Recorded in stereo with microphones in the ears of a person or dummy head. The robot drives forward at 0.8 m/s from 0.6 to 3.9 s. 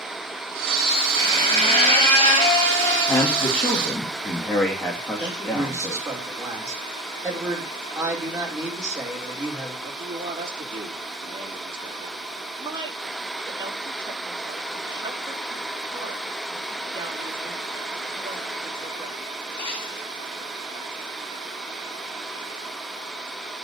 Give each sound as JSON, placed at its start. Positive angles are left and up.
{"t": 1.2, "sound": "a squeak", "side_deg": 25, "distance_m": 7.0}
{"t": 3.1, "sound": "a man speaking", "side_deg": 10, "distance_m": 2.5}
{"t": 5.2, "sound": "a man speaking", "side_deg": -10, "distance_m": 6.5}
{"t": 9.8, "sound": "a man speaking", "side_deg": -30, "distance_m": 4.5}
{"t": 12.6, "sound": "a woman speaking", "side_deg": -30, "distance_m": 3.5}
{"t": 19.5, "sound": "a whoosh", "side_deg": 25, "distance_m": 4.0}